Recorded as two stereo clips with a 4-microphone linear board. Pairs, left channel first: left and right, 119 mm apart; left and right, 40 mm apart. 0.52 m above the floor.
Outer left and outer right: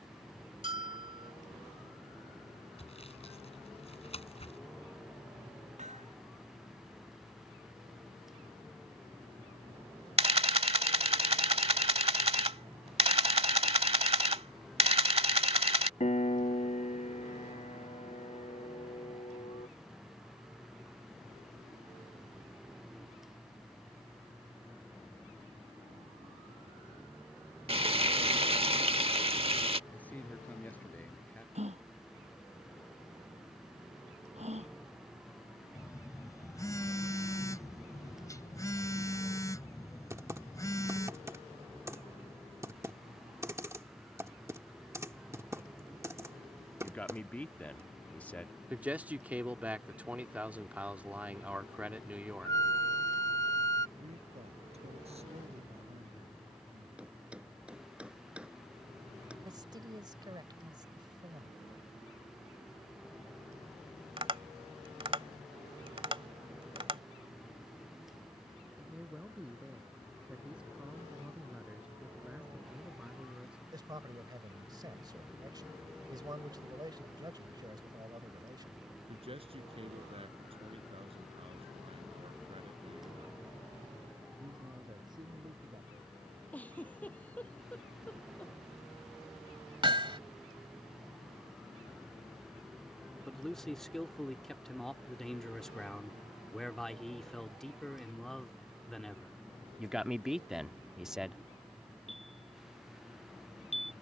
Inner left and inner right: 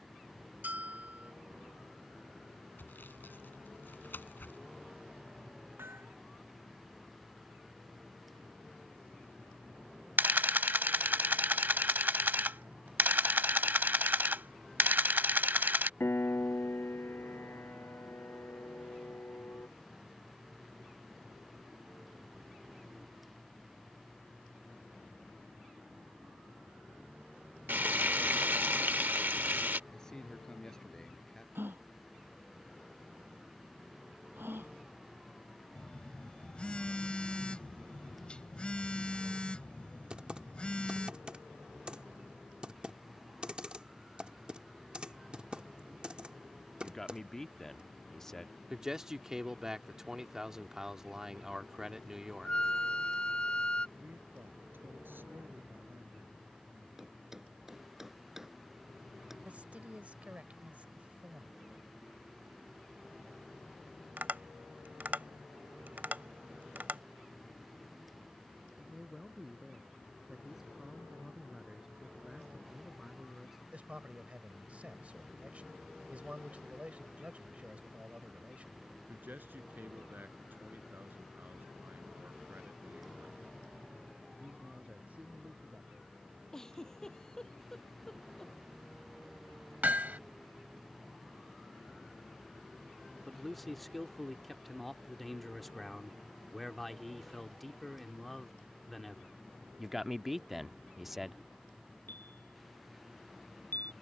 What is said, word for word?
Got me beat then, he said. Suggest you cable back the twenty thousand pounds lying our credit New York. Fastidious correctness. It may well be there that these palms and loving letters with the last of all the Bible words. This property of heaven, sense of connection, is one which the relation of legend shares with all other relations. Suggest you cable back twenty thousand pounds lying our credit New York. These laws are seemingly productive. But Lucy skillfully kept him off the dangerous ground, whereby he fell deeper in love than ever. You got me beat then, he said.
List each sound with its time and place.
0.6 s a bell: 45° right (ahead or behind)
2.8 s sawing: 60° left (ahead or behind)
5.8 s hammering: 70° right (ahead or behind)
10.2 s a camera shutter: 55° right (ahead or behind)
16.0 s a piano: 80° left
27.7 s frying: 50° right (ahead or behind)
29.9 s a man speaking: 15° left (ahead or behind)
31.6 s a gasp: 70° right (ahead or behind)
35.8 s a phone buzzing: 30° left (ahead or behind)
40.1 s typing on a keyboard: 25° right (ahead or behind)
46.8 s a man speaking: 10° left (ahead or behind)
48.7 s a man speaking: 15° right (ahead or behind)
52.5 s a flute: 25° left (ahead or behind)
54.0 s a man speaking: 60° right (ahead or behind)
57.0 s a thud: 10° right (ahead or behind)
59.5 s a woman speaking: 40° right (ahead or behind)
64.2 s tapping: 50° right (ahead or behind)
68.8 s a man speaking: 10° right (ahead or behind)
73.7 s a man speaking: 35° right (ahead or behind)
79.1 s a man speaking: 50° right (ahead or behind)
84.4 s a man speaking: 35° right (ahead or behind)
86.5 s a giggle: 15° left (ahead or behind)
89.8 s hammering: 45° right (ahead or behind)
93.2 s a man speaking: 5° left (ahead or behind)
99.8 s a man speaking: 5° right (ahead or behind)
102.1 s a bell: 55° left (ahead or behind)